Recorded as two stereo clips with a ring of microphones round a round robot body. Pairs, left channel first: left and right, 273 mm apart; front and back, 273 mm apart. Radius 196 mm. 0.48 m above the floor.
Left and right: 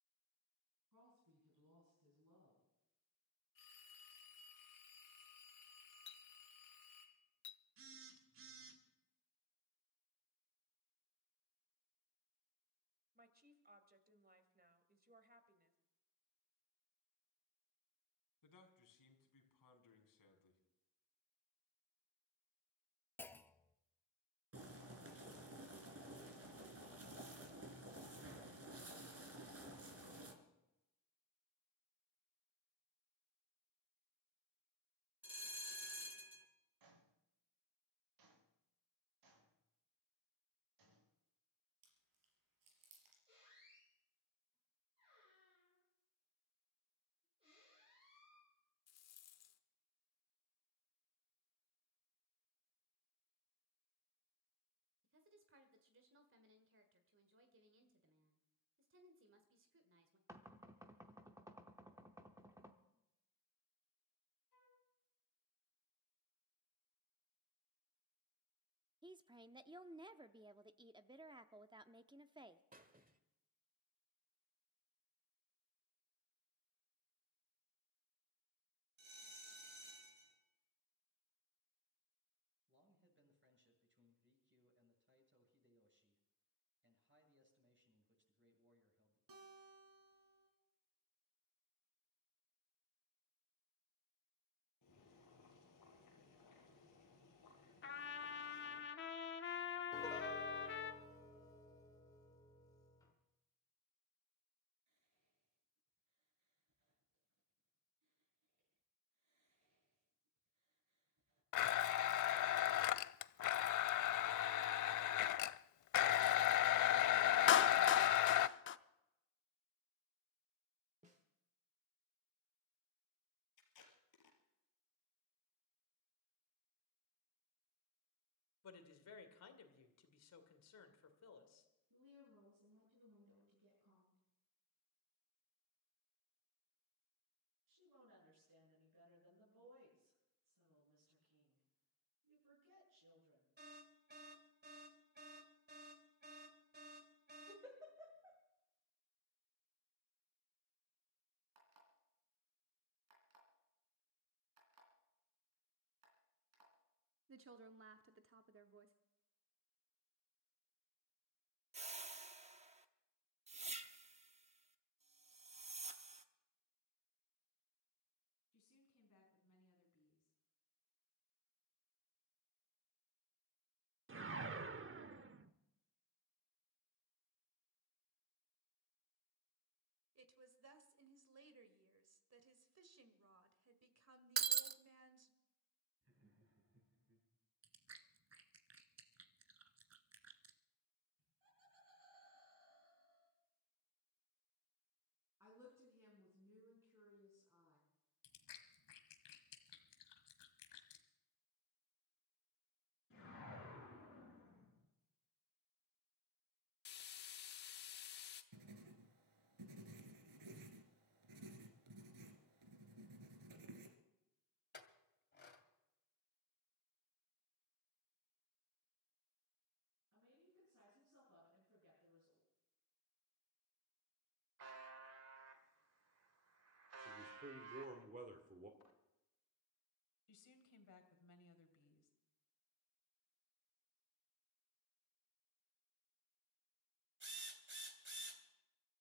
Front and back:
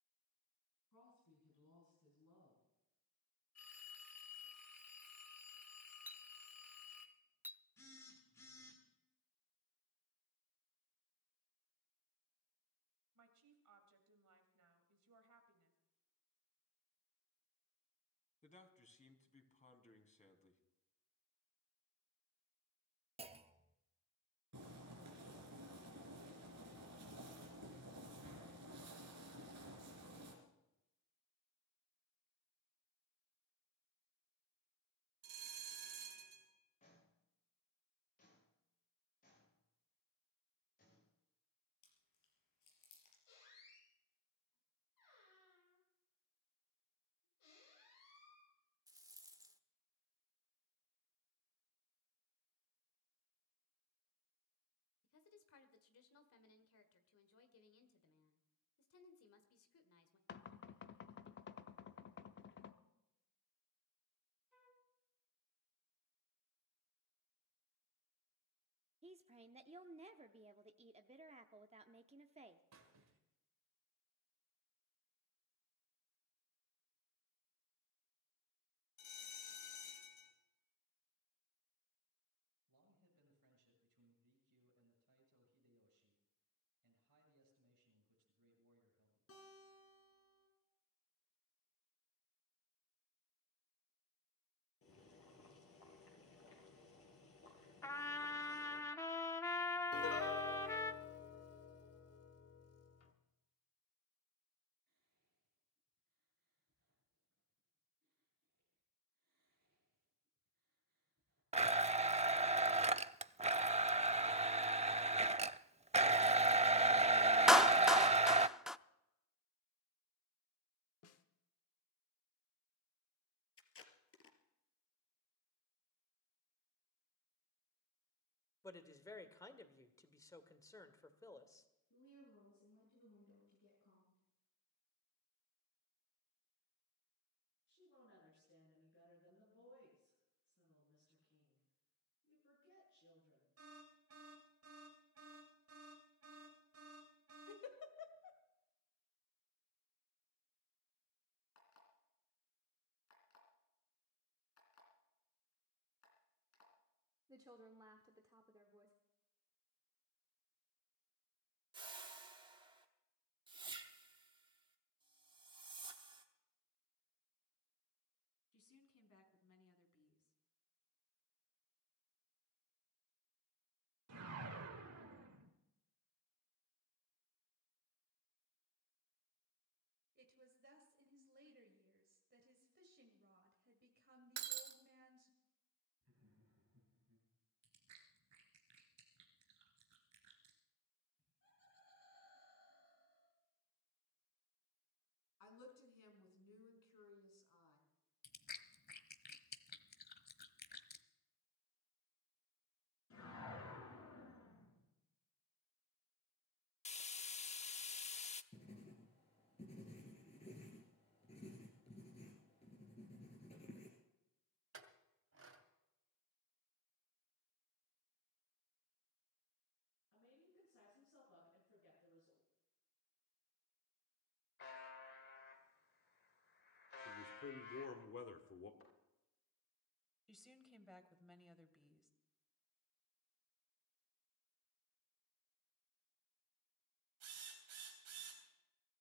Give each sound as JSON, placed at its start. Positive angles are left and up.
{"t": 0.9, "sound": "a woman speaking", "azimuth_deg": -45, "distance_m": 5.5}
{"t": 3.5, "sound": "a phone ringing", "azimuth_deg": 85, "distance_m": 3.5}
{"t": 6.1, "sound": "a clink", "azimuth_deg": 100, "distance_m": 0.6}
{"t": 7.8, "sound": "a phone buzzing", "azimuth_deg": -80, "distance_m": 1.8}
{"t": 13.2, "sound": "a woman speaking", "azimuth_deg": -145, "distance_m": 2.5}
{"t": 18.4, "sound": "a man speaking", "azimuth_deg": 65, "distance_m": 3.5}
{"t": 23.2, "sound": "a clunk", "azimuth_deg": 160, "distance_m": 0.9}
{"t": 24.5, "sound": "boiling", "azimuth_deg": -130, "distance_m": 3.5}
{"t": 35.2, "sound": "a bell", "azimuth_deg": -175, "distance_m": 4.5}
{"t": 36.8, "sound": "footsteps", "azimuth_deg": -75, "distance_m": 2.0}
{"t": 41.8, "sound": "chewing", "azimuth_deg": -50, "distance_m": 3.5}
{"t": 43.3, "sound": "a squeak", "azimuth_deg": -10, "distance_m": 6.5}
{"t": 48.9, "sound": "a rattle", "azimuth_deg": 105, "distance_m": 1.2}
{"t": 55.0, "sound": "a woman speaking", "azimuth_deg": -40, "distance_m": 1.6}
{"t": 60.3, "sound": "knocking", "azimuth_deg": -15, "distance_m": 0.7}
{"t": 64.5, "sound": "a flute", "azimuth_deg": 90, "distance_m": 3.5}
{"t": 69.0, "sound": "a woman speaking", "azimuth_deg": -145, "distance_m": 0.7}
{"t": 72.7, "sound": "a squeak", "azimuth_deg": -150, "distance_m": 1.7}
{"t": 79.0, "sound": "a bell", "azimuth_deg": -30, "distance_m": 3.5}
{"t": 82.7, "sound": "a man speaking", "azimuth_deg": -140, "distance_m": 7.5}
{"t": 89.3, "sound": "a guitar", "azimuth_deg": -60, "distance_m": 4.0}
{"t": 94.8, "sound": "boiling", "azimuth_deg": 40, "distance_m": 4.0}
{"t": 97.8, "sound": "a trumpet", "azimuth_deg": 75, "distance_m": 1.2}
{"t": 99.9, "sound": "a piano", "azimuth_deg": 15, "distance_m": 2.0}
{"t": 104.9, "sound": "whispering", "azimuth_deg": -110, "distance_m": 8.0}
{"t": 111.5, "sound": "a blender", "azimuth_deg": 110, "distance_m": 0.5}
{"t": 117.5, "sound": "a clap", "azimuth_deg": 95, "distance_m": 0.6}
{"t": 121.0, "sound": "a snare drum", "azimuth_deg": -25, "distance_m": 0.9}
{"t": 123.6, "sound": "tape being pulled", "azimuth_deg": 45, "distance_m": 2.5}
{"t": 128.6, "sound": "a woman speaking", "azimuth_deg": 80, "distance_m": 2.0}
{"t": 131.9, "sound": "a woman speaking", "azimuth_deg": -50, "distance_m": 8.0}
{"t": 137.7, "sound": "a woman speaking", "azimuth_deg": -65, "distance_m": 8.0}
{"t": 143.6, "sound": "an alarm", "azimuth_deg": -140, "distance_m": 4.0}
{"t": 147.5, "sound": "a giggle", "azimuth_deg": -10, "distance_m": 1.9}
{"t": 151.6, "sound": "an alarm clock", "azimuth_deg": -55, "distance_m": 3.0}
{"t": 157.3, "sound": "a woman speaking", "azimuth_deg": -105, "distance_m": 0.9}
{"t": 161.7, "sound": "a whoosh", "azimuth_deg": -125, "distance_m": 1.0}
{"t": 168.5, "sound": "a woman speaking", "azimuth_deg": 35, "distance_m": 4.5}
{"t": 174.1, "sound": "a whoosh", "azimuth_deg": -140, "distance_m": 0.9}
{"t": 180.2, "sound": "a woman speaking", "azimuth_deg": -120, "distance_m": 1.9}
{"t": 184.4, "sound": "breaking glass", "azimuth_deg": -145, "distance_m": 0.6}
{"t": 186.0, "sound": "laughter", "azimuth_deg": -130, "distance_m": 4.5}
{"t": 187.6, "sound": "chewing", "azimuth_deg": -130, "distance_m": 1.5}
{"t": 191.2, "sound": "laughter", "azimuth_deg": -65, "distance_m": 9.0}
{"t": 195.4, "sound": "a woman speaking", "azimuth_deg": -5, "distance_m": 5.0}
{"t": 198.2, "sound": "chewing", "azimuth_deg": 60, "distance_m": 1.5}
{"t": 203.1, "sound": "a whoosh", "azimuth_deg": 30, "distance_m": 8.5}
{"t": 206.8, "sound": "frying", "azimuth_deg": 60, "distance_m": 0.8}
{"t": 208.5, "sound": "writing", "azimuth_deg": -75, "distance_m": 1.8}
{"t": 214.7, "sound": "a clink", "azimuth_deg": 145, "distance_m": 2.5}
{"t": 220.1, "sound": "a woman speaking", "azimuth_deg": -40, "distance_m": 8.5}
{"t": 224.6, "sound": "a buzzer", "azimuth_deg": -55, "distance_m": 1.8}
{"t": 227.1, "sound": "a man speaking", "azimuth_deg": -35, "distance_m": 1.7}
{"t": 228.8, "sound": "a thud", "azimuth_deg": 45, "distance_m": 9.0}
{"t": 230.3, "sound": "a woman speaking", "azimuth_deg": 90, "distance_m": 3.0}
{"t": 237.2, "sound": "a drill", "azimuth_deg": -135, "distance_m": 4.0}